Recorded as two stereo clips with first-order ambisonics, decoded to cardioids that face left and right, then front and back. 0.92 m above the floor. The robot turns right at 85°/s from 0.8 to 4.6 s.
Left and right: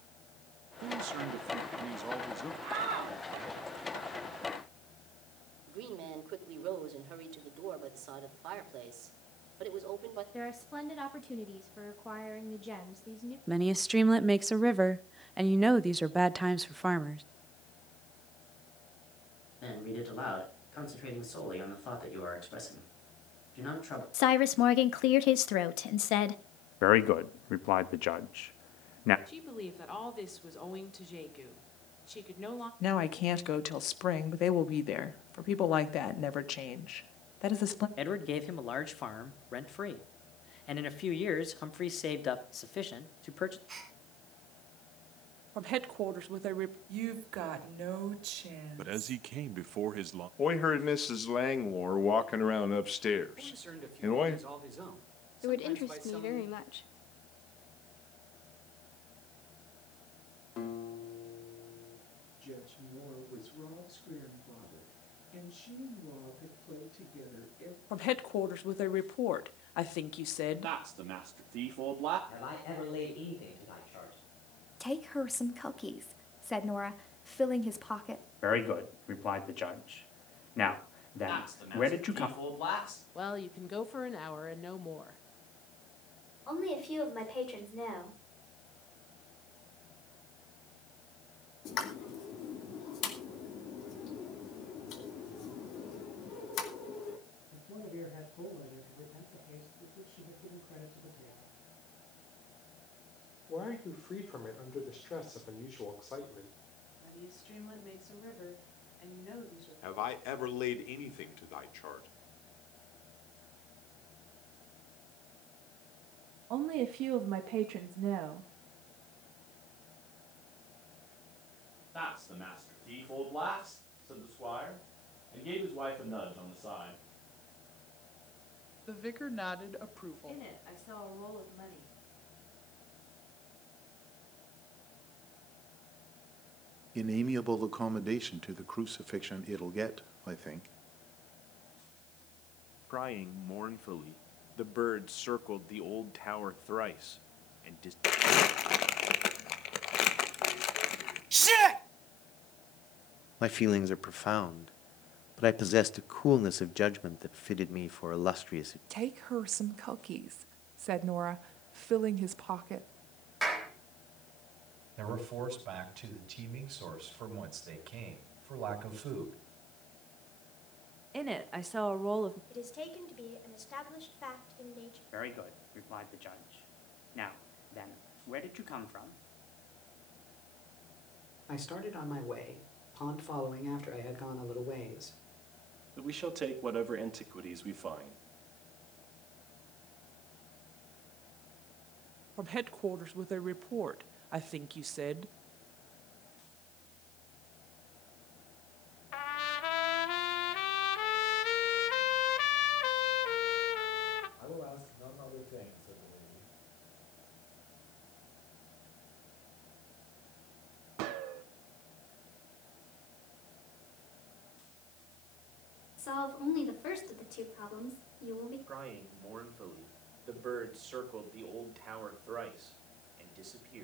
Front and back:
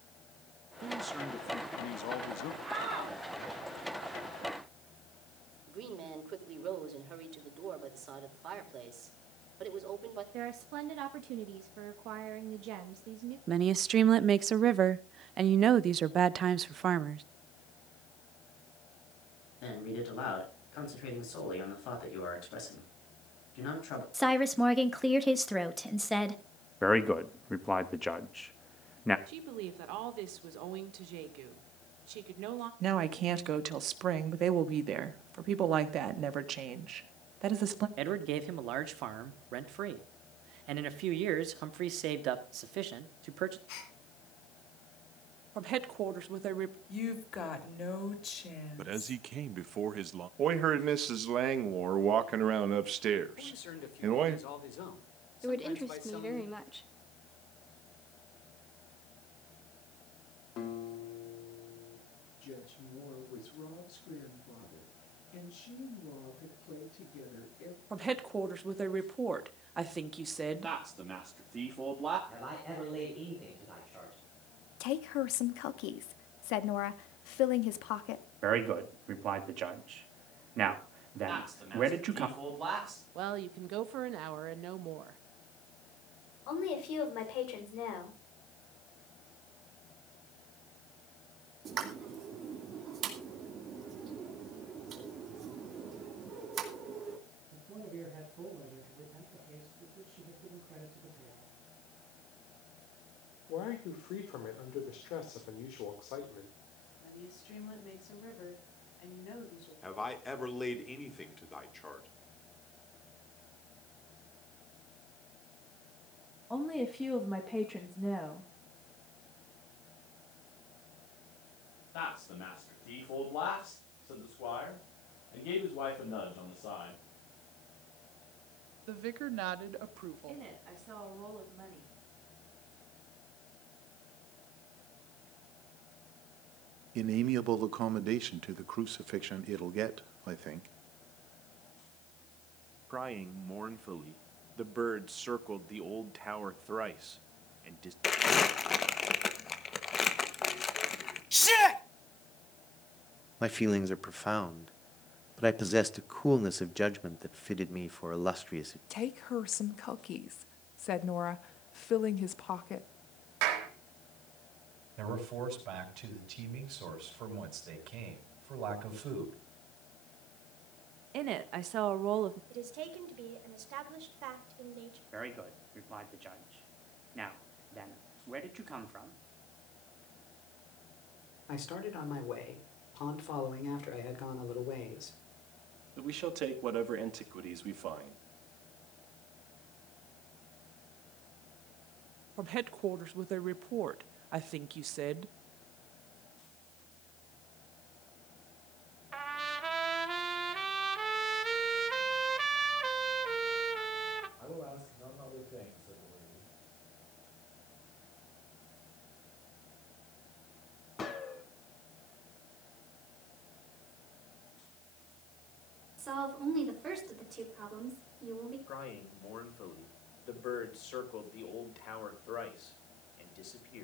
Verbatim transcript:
Concerned to find he's always up. The Green Man quickly rose and hurried to the door by the side of the fireplace. But it was opened by... There are splendid opportunities for acquiring the gems these new... Many a streamlet makes a river, and you know these are bad times for farmers. And read it aloud, concentrating solely on the thought that you are expressing. Do not trouble... Cyrus Morgan cleared his throat and said... Very good, replied the judge. Now... She believed that all this was owing to Jegu. She could no longer... Now I can't go till spring, but they will be there. For people like that never change. That is a splendid... Edward gave him a large farm, rent-free. And in a few years, Humphrey saved up sufficient to purchase... From headquarters with a rip... You've got no chance. But as he came before his... Lo I heard Missus Langmore walking around upstairs. And I... It would interest me very much. Judge Moore was Rob's grandfather, and she and Rob had played together every... From headquarters with a report, I think you said. That's the master thief, old black. Have I ever laid anything tonight, Charles? Take her some cookies, said Nora, filling his pocket. Very good, replied the judge. Now, then, where did you come? Well, you can go for an hour and no more. Only a few of my patrons know. Guinevere had full leisure to repent the haste with which she had given credit to the tale. Why aren't you free from it under the stress of unusual excitement? Many a streamlet makes a river, and you know these are... Have I ever laid anything to thy chart? Only a few of my patrons know. That's the master thief, old lass, said the squire, and gave his wife a nudge on the side. The vicar nodded approval. In it, I saw a roll of money. An amiable accommodation to the crucifixion it'll get, I think. Crying mournfully, the bird circled the old tower thrice and dis- Shit! My feelings are profound, but I possessed a coolness of judgment that fitted me for illustrious... Take her some cookies, said Nora, filling his pocket. They were forced back to the teeming source from whence they came, for lack of food. In it, I saw a roll of... It is taken to be an established fact in nature. Very good, replied the judge. Now, then, where did you come from? I started on my way, Pond following after I had gone a little ways. But we shall take whatever antiquities we find. From headquarters with a report, I think you said. I will ask none other thing, said the lady. Solve only the first of the two problems, you will be... Crying mournfully, the bird circled the old tower thrice and disappeared.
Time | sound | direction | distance
0.8 | a man speaking | 120° right | 1.3 m
2.6 | a shout | 110° right | 9.5 m
5.7 | a woman speaking | 130° right | 3 m
10.3 | a woman speaking | 170° left | 1.4 m
13.5 | a woman speaking | 170° right | 0.6 m
19.6 | a man speaking | 35° left | 9.5 m
24.1 | a woman speaking | 90° left | 1.1 m
26.8 | a man speaking | 85° left | 0.7 m
29.3 | a woman speaking | 165° left | 2 m
32.8 | a woman speaking | 130° left | 1.4 m
38.0 | a man speaking | 145° left | 1.4 m
43.7 | a gasp | 10° right | 4 m
45.5 | a woman speaking | 135° right | 1.2 m
46.9 | a woman speaking | 60° right | 3.5 m
48.8 | a man speaking | 130° right | 0.6 m
50.4 | a man speaking | 145° left | 1.1 m
53.4 | a man speaking | 15° right | 2.5 m
55.4 | a woman speaking | 90° left | 1.1 m
60.6 | a guitar | 45° left | 3 m
62.4 | a woman speaking | 35° left | 10 m
67.9 | a woman speaking | 105° left | 1.3 m
70.6 | a man speaking | 110° right | 2 m
72.3 | a man speaking | 90° left | 5 m
74.8 | a woman speaking | 10° left | 1.4 m
78.4 | a man speaking | 140° left | 2 m
81.3 | a man speaking | 110° left | 6.5 m
83.2 | a woman speaking | 155° left | 1.0 m
86.5 | a woman speaking | 25° left | 4.5 m
91.7 | a pop | 125° left | 2 m
97.5 | a man speaking | 125° left | 8.5 m
103.5 | a man speaking | 25° left | 2.5 m
107.0 | a woman speaking | 35° left | 8.5 m
109.8 | a man speaking | 80° left | 2 m
116.5 | a woman speaking | 85° right | 1.4 m
121.9 | a man speaking | 10° left | 6.5 m
128.9 | a woman speaking | 175° left | 1.2 m
130.3 | a woman speaking | 120° left | 7.5 m
136.9 | a man speaking | 165° right | 0.9 m
142.9 | a man speaking | 110° left | 0.9 m
148.0 | crumpling | 65° left | 1.0 m
151.3 | a shout | 80° right | 0.7 m
153.4 | a man speaking | 90° left | 0.5 m
158.9 | a woman speaking | 45° right | 1.0 m
163.4 | a clap | straight behind | 3.5 m
165.0 | a man speaking | 135° right | 4.5 m
171.1 | a woman speaking | 170° right | 1.0 m
172.5 | a woman speaking | 155° left | 3 m
175.1 | a man speaking | 105° left | 2 m
181.5 | a man speaking | 30° left | 3.5 m
186.0 | a man speaking | 155° right | 1.9 m
192.4 | a woman speaking | 150° right | 0.6 m
199.1 | a trumpet | 110° left | 1.1 m
204.4 | a man speaking | 90° left | 5.5 m
211.0 | a gunshot | 65° right | 2 m
216.0 | a woman speaking | 110° left | 4 m
218.7 | a man speaking | 30° right | 4.5 m